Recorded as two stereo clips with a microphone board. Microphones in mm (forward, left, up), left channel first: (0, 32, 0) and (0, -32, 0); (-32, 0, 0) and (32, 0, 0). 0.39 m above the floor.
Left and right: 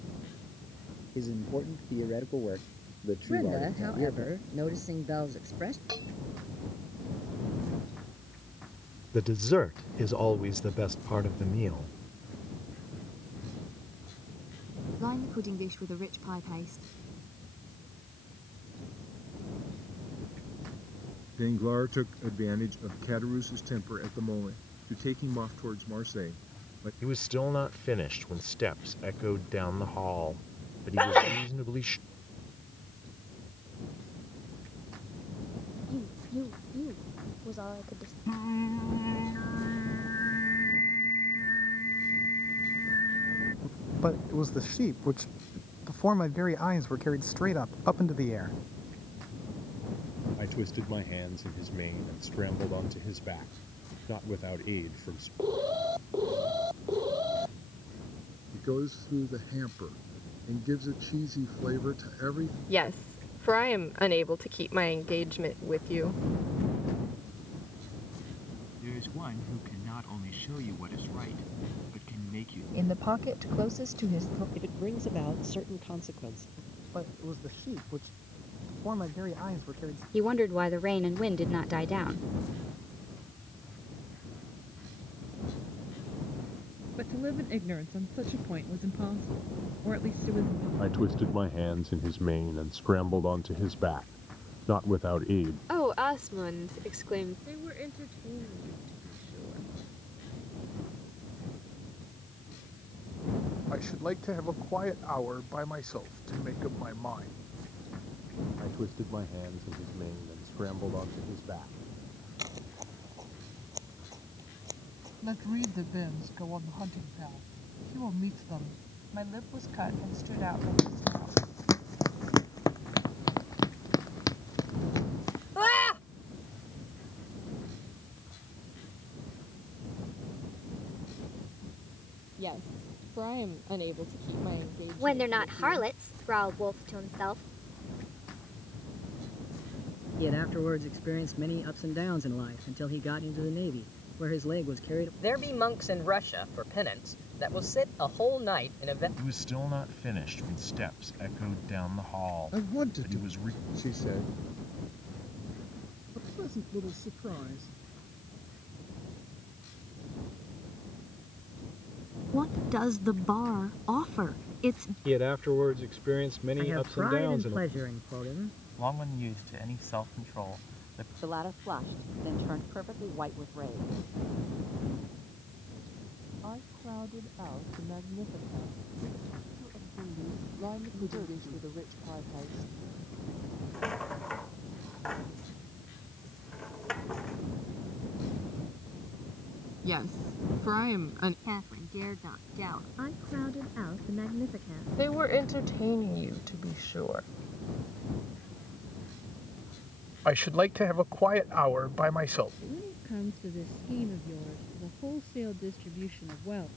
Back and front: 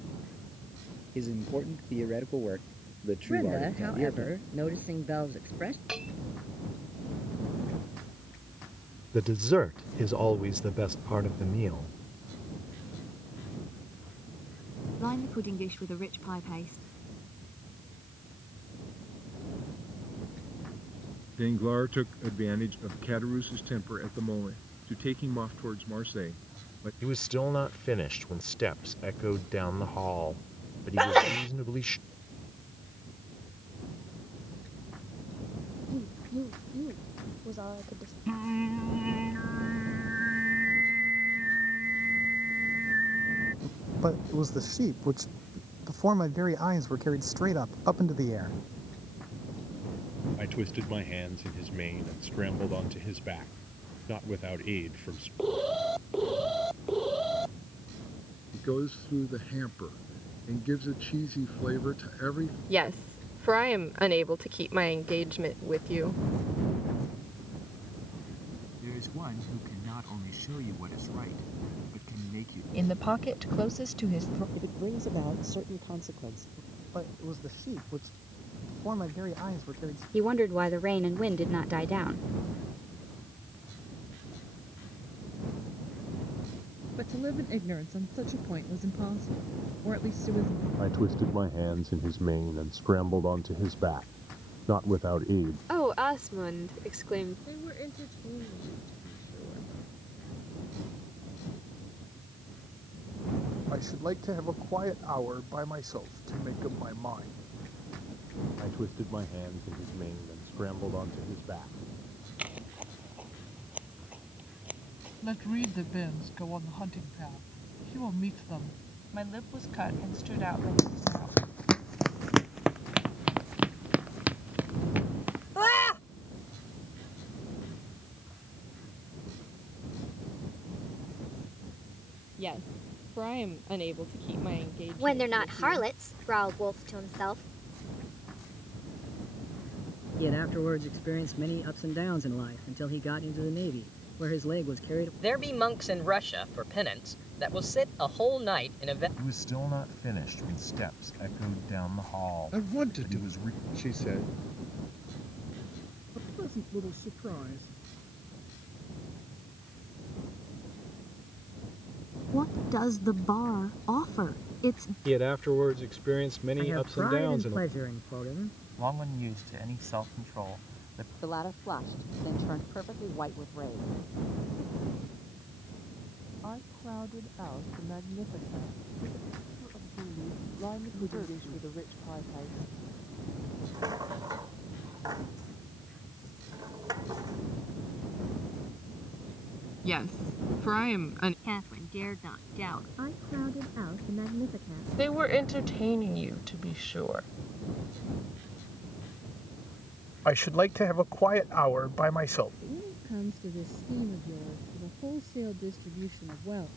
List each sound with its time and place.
1.1 s a man speaking: 80° left
3.3 s a woman speaking: 65° right
5.9 s a bell: 80° right
9.1 s a man speaking: 35° left
15.0 s a woman speaking: 120° right
21.4 s a man speaking: 60° right
27.0 s a man speaking: 130° left
31.0 s a sneeze: 75° left
35.9 s a woman speaking: 10° right
38.3 s singing: 75° left
43.6 s a man speaking: 20° left
50.4 s a man speaking: 70° left
55.4 s an alarm: 85° right
58.5 s a man speaking: 110° right
62.7 s a woman speaking: 50° left
68.8 s a man speaking: 30° left
72.7 s a woman speaking: 90° right
74.5 s a man speaking: 10° left
76.6 s a man speaking: 40° right
80.1 s a woman speaking: 20° right
87.0 s a woman speaking: 30° right
90.8 s a man speaking: 10° right
95.7 s a woman speaking: 45° right
97.5 s a woman speaking: 155° right
103.7 s a man speaking: 10° left
108.6 s a man speaking: 55° right
112.4 s scissors: 65° right
115.2 s a woman speaking: 105° right
119.1 s a woman speaking: 75° right
120.8 s running footsteps: 160° left; by 125.5 s 65° left
125.6 s a scream: 145° left
132.4 s a woman speaking: 70° right
135.0 s a woman speaking: 105° right
140.2 s a man speaking: 135° left
145.2 s a man speaking: 90° left
149.2 s a man speaking: 175° right
152.5 s a man speaking: 100° left
156.2 s a woman speaking: 50° right
162.3 s a woman speaking: 170° right
165.1 s a man speaking: 65° right
166.6 s a man speaking: 150° right
168.8 s a man speaking: 40° left
171.2 s a woman speaking: 145° right
176.4 s a woman speaking: 75° right
180.6 s a woman speaking: 125° right
183.7 s a rattle: 10° left
189.8 s a woman speaking: 100° right
191.4 s a woman speaking: 115° right
193.0 s a woman speaking: 15° right
195.0 s a woman speaking: 95° left
200.2 s a man speaking: 145° right
202.6 s a woman speaking: 20° left